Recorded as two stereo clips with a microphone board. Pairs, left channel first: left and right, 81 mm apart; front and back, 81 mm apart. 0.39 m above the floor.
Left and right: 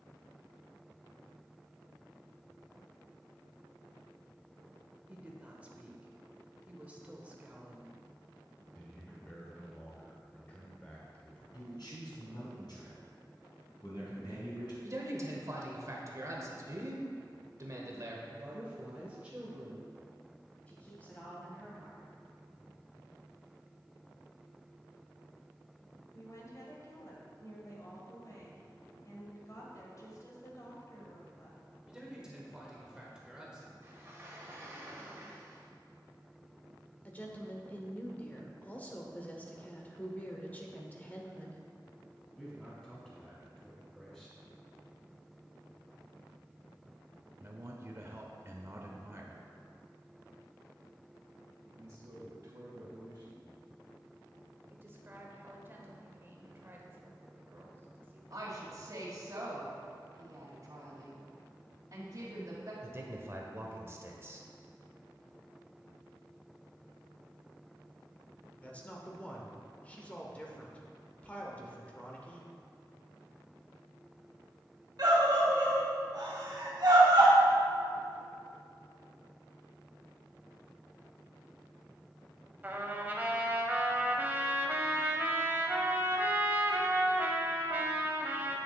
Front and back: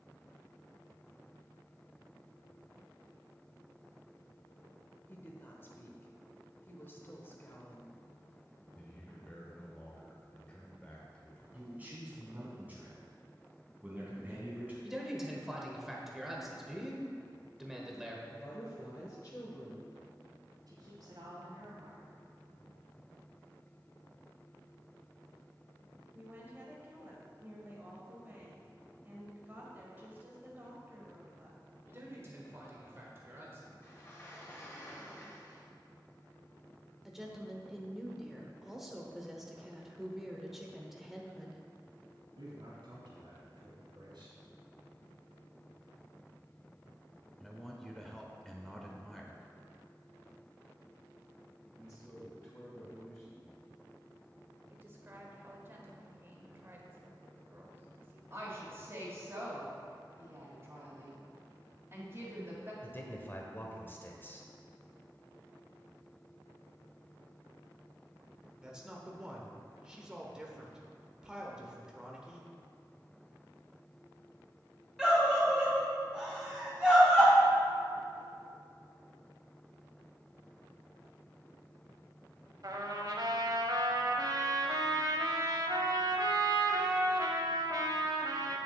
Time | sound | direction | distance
5.1 | a woman speaking | 35° right | 1.2 m
8.8 | a man speaking | 45° left | 1.3 m
11.5 | a man speaking | 110° left | 3 m
14.8 | a man speaking | 95° right | 1.4 m
18.3 | a woman speaking | 25° right | 1.2 m
20.7 | a woman speaking | 155° left | 2.5 m
26.1 | a woman speaking | 120° left | 1.9 m
31.9 | a man speaking | 165° right | 1.5 m
33.8 | a sliding door | 45° right | 1.8 m
37.0 | a woman speaking | 95° left | 1.0 m
42.4 | a man speaking | 175° left | 3 m
47.4 | a man speaking | 85° right | 0.9 m
51.8 | a man speaking | 55° right | 2.5 m
54.7 | a woman speaking | 135° right | 1.2 m
58.3 | a woman speaking | 130° right | 1.8 m
62.8 | a man speaking | 50° right | 1.2 m
68.6 | a man speaking | 115° left | 1.1 m
75.0 | a scream | 85° right | 2.0 m
82.6 | a trumpet | 155° right | 0.9 m